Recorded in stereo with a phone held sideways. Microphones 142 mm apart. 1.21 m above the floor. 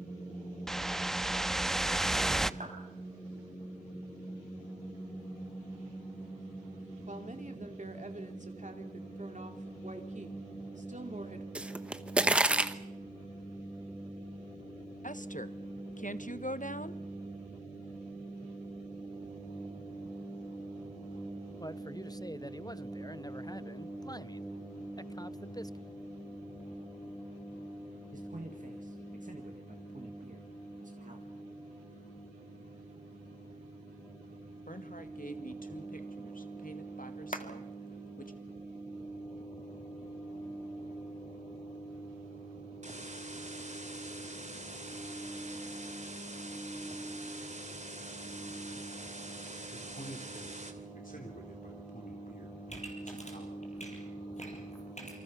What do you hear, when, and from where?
0.7 s a whoosh: centre (ahead or behind), 0.7 m
2.6 s a clap: 65° right (ahead or behind), 7.5 m
7.1 s a woman speaking: 60° right (ahead or behind), 3 m
11.6 s a pop: 10° right (ahead or behind), 1.1 m
15.0 s a woman speaking: 65° left (ahead or behind), 1.1 m
21.6 s a man speaking: 30° left (ahead or behind), 0.7 m
28.1 s a man speaking: 65° right (ahead or behind), 2 m
34.7 s a woman speaking: 75° left (ahead or behind), 2.5 m
37.3 s a clap: 65° left (ahead or behind), 2 m
42.8 s a hiss: 55° right (ahead or behind), 2.5 m
49.7 s a man speaking: 75° left (ahead or behind), 3.5 m
52.7 s a pop: 55° left (ahead or behind), 5.5 m